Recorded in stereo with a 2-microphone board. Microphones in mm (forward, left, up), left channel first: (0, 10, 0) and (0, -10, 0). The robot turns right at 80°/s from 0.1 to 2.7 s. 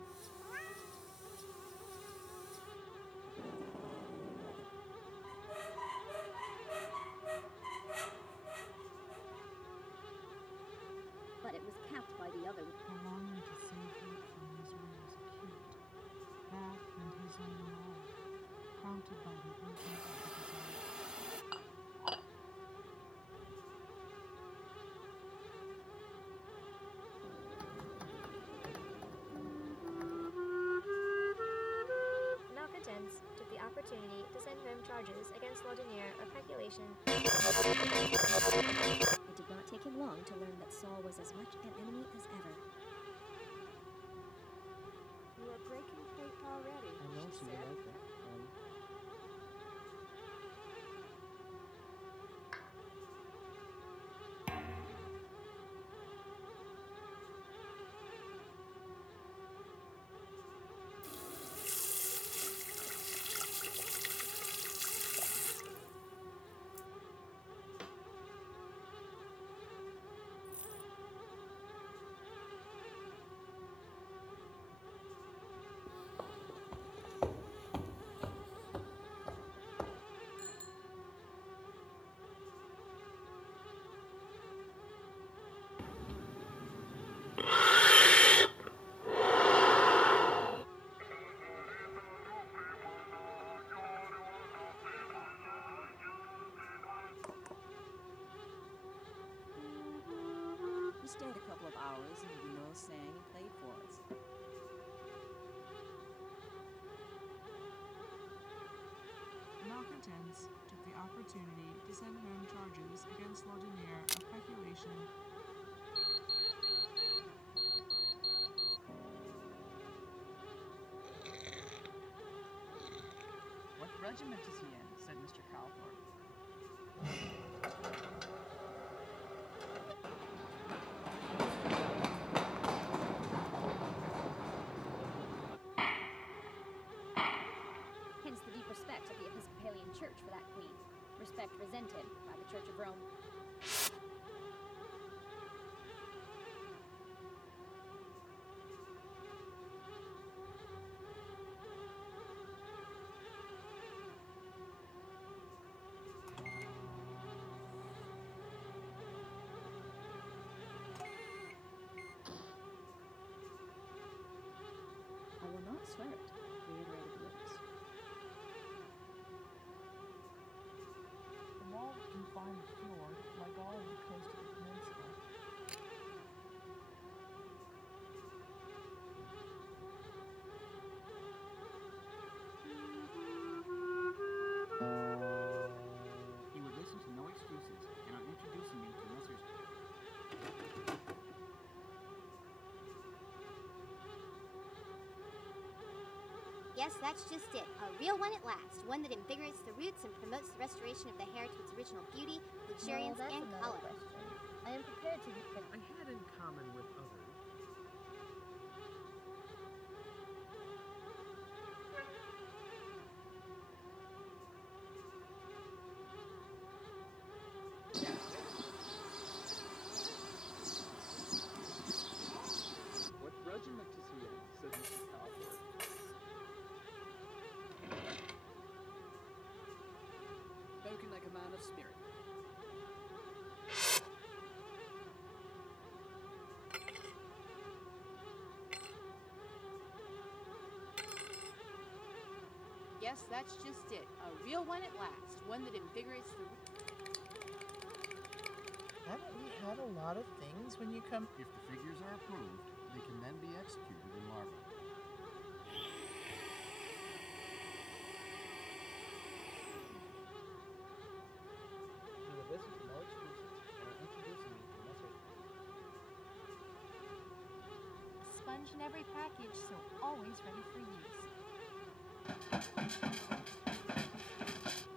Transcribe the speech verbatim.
But it was capped by the other. For longing to save her from misery was acute. Wrath and his own law, prompted by the urgent of the desire. Malcontents took the opportunity to send home charges against Laudonnière of peculation. It did not take him long to learn that Saul was as much an enemy as ever. You are breaking faith already. I know she would like that. Um, Stayed a couple of hours and Bruno sang and played for us. Malcontents took the opportunity to send home charges against Laudonnière of peculation. What regiment is he in? Said Mister Calthorpe. Respect of the Episcopalian Church for that queen. Respect resented by the Church of Rome. I will not swear it, reiterated Lewis. Confine the fjord, like all of the coast of the peninsula. He would listen to no excuses, and on introducing me to Messrs. Yes, that's just it. A real one at last. One that invigorates the roots and promotes the restoration of the hair to its original beauty, luxuriance, no, and color. Question. I am prepared to... But I had in common with others. What regiment is he in? Said Mister Calthorpe. Spoken like a man of spirit. Yes, that's just it. A real one at last. One that invigorates the... Haven't we had a lot of things when you come... If the figures are approved, they can then be executed in marble. This is no excuses, and are introducing me to Messrs. A sponge in every package, so always ready for use.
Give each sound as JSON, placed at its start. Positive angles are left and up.
{"t": 0.4, "sound": "a cat meowing", "azimuth_deg": 160}
{"t": 3.3, "sound": "tape being pulled", "side_deg": 5}
{"t": 5.2, "sound": "a squeak", "side_deg": 10}
{"t": 11.4, "sound": "a woman speaking", "side_deg": 30}
{"t": 12.9, "sound": "a woman speaking", "side_deg": -70}
{"t": 19.8, "sound": "a hiss", "side_deg": -50}
{"t": 21.5, "sound": "dishes clattering", "side_deg": -60}
{"t": 27.2, "sound": "typing on a keyboard", "side_deg": -85}
{"t": 29.3, "sound": "a flute", "side_deg": -30}
{"t": 32.5, "sound": "a woman speaking", "side_deg": 65}
{"t": 37.1, "sound": "an alarm", "side_deg": 55}
{"t": 39.3, "sound": "a woman speaking", "side_deg": -20}
{"t": 45.4, "sound": "a woman speaking", "side_deg": 45}
{"t": 47.0, "sound": "a man speaking", "side_deg": -40}
{"t": 52.5, "sound": "a clap", "side_deg": 15}
{"t": 54.5, "sound": "a thud", "side_deg": -80}
{"t": 61.0, "sound": "a running tap", "side_deg": 5}
{"t": 67.8, "sound": "a snare drum", "side_deg": -55}
{"t": 70.5, "sound": "a dropped coin", "side_deg": -55}
{"t": 75.9, "sound": "footsteps", "side_deg": -60}
{"t": 80.4, "sound": "a bicycle bell", "side_deg": 50}
{"t": 85.8, "sound": "breathing", "side_deg": 75}
{"t": 91.0, "sound": "singing", "side_deg": -5}
{"t": 97.2, "sound": "a crack", "side_deg": -5}
{"t": 99.6, "sound": "a flute", "side_deg": -60}
{"t": 101.0, "sound": "a woman speaking", "side_deg": -10}
{"t": 104.1, "sound": "a guitar", "side_deg": -40}
{"t": 109.6, "sound": "a woman speaking", "side_deg": -10}
{"t": 114.1, "sound": "a camera shutter", "side_deg": -15}
{"t": 116.0, "sound": "an alarm clock", "side_deg": -25}
{"t": 118.9, "sound": "a piano", "side_deg": 10}
{"t": 121.0, "sound": "chewing", "side_deg": -55}
{"t": 123.8, "sound": "a woman speaking", "side_deg": 40}
{"t": 127.0, "sound": "a sliding door", "side_deg": -35}
{"t": 130.0, "sound": "running footsteps", "side_deg": -35}
{"t": 135.8, "sound": "a gunshot", "side_deg": 25}
{"t": 138.2, "sound": "a woman speaking", "side_deg": 5}
{"t": 143.6, "sound": "a whoosh", "side_deg": 0}
{"t": 150.4, "sound": "an explosion", "side_deg": -80}
{"t": 156.3, "sound": "a microwave", "side_deg": 0}
{"t": 162.2, "sound": "an explosion", "side_deg": -80}
{"t": 165.4, "sound": "a woman speaking", "side_deg": -10}
{"t": 171.6, "sound": "a woman speaking", "side_deg": -50}
{"t": 175.7, "sound": "a camera shutter", "side_deg": -60}
{"t": 182.6, "sound": "a flute", "side_deg": 55}
{"t": 184.8, "sound": "a guitar", "side_deg": -50}
{"t": 186.5, "sound": "a man speaking", "side_deg": -80}
{"t": 190.3, "sound": "a rattle", "side_deg": -20}
{"t": 196.8, "sound": "a woman speaking", "side_deg": -45}
{"t": 202.8, "sound": "a woman speaking", "side_deg": -10}
{"t": 205.7, "sound": "a man speaking", "side_deg": -40}
{"t": 211.9, "sound": "a trumpet", "side_deg": -65}
{"t": 217.9, "sound": "a bird", "side_deg": -40}
{"t": 223.2, "sound": "a woman speaking", "side_deg": 40}
{"t": 224.7, "sound": "keys jangling", "side_deg": -5}
{"t": 227.7, "sound": "a drawer", "side_deg": -70}
{"t": 230.8, "sound": "a man speaking", "side_deg": 15}
{"t": 233.7, "sound": "a whoosh", "side_deg": 20}
{"t": 236.7, "sound": "cutlery clinking", "side_deg": -80}
{"t": 243.0, "sound": "a woman speaking", "side_deg": 50}
{"t": 246.7, "sound": "a finger snap", "side_deg": 60}
{"t": 249.1, "sound": "a woman speaking", "side_deg": 25}
{"t": 251.4, "sound": "a man speaking", "side_deg": 10}
{"t": 255.6, "sound": "a blender", "side_deg": -35}
{"t": 262.3, "sound": "a man speaking", "side_deg": 65}
{"t": 268.2, "sound": "a woman speaking", "side_deg": 65}
{"t": 272.2, "sound": "dishes clattering", "side_deg": 65}